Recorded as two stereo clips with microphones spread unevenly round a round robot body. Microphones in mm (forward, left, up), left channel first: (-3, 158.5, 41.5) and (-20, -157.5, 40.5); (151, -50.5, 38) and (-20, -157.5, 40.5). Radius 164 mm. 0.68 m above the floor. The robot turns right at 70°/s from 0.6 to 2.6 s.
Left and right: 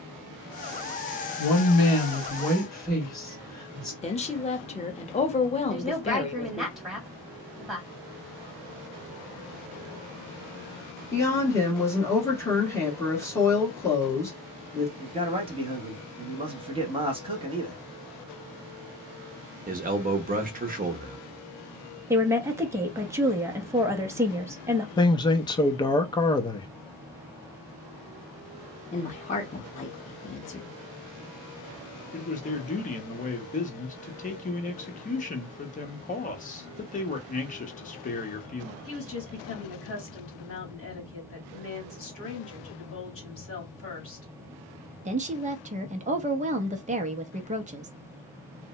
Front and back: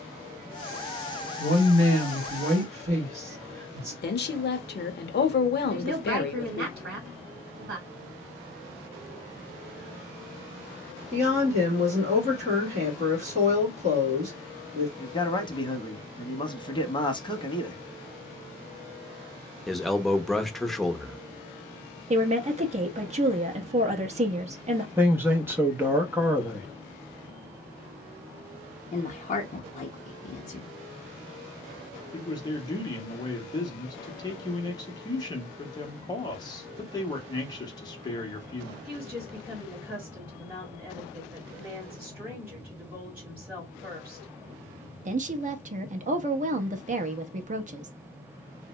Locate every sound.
1.4 s a woman speaking: 90° left, 1.8 m; by 3.9 s 175° left, 1.8 m
4.0 s a woman speaking: 20° left, 0.8 m
5.7 s a woman speaking: straight behind, 1.6 m
11.1 s a woman speaking: 165° left, 1.3 m
15.0 s a man speaking: 25° right, 0.9 m
19.7 s a man speaking: 55° right, 0.6 m
22.1 s a woman speaking: 170° right, 0.7 m
25.0 s a man speaking: 145° left, 0.5 m
28.9 s a woman speaking: 40° left, 0.7 m
32.1 s a man speaking: 65° left, 0.8 m
38.9 s a woman speaking: 130° left, 1.9 m
45.0 s a woman speaking: 145° right, 0.5 m